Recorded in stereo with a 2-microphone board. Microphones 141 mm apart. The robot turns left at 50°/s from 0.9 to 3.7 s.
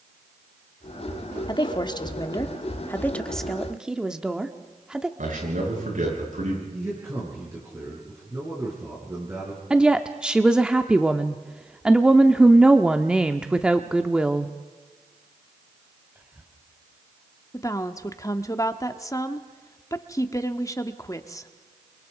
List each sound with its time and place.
1.5 s a woman speaking: 35° left (ahead or behind), 1.3 m; by 5.1 s 5° right (ahead or behind), 1.3 m
5.2 s a man speaking: 75° right (ahead or behind), 9.5 m
6.7 s a man speaking: 20° right (ahead or behind), 6 m
9.7 s a woman speaking: 5° right (ahead or behind), 0.8 m
16.1 s whispering: 10° right (ahead or behind), 3 m
17.5 s a woman speaking: 25° left (ahead or behind), 1.1 m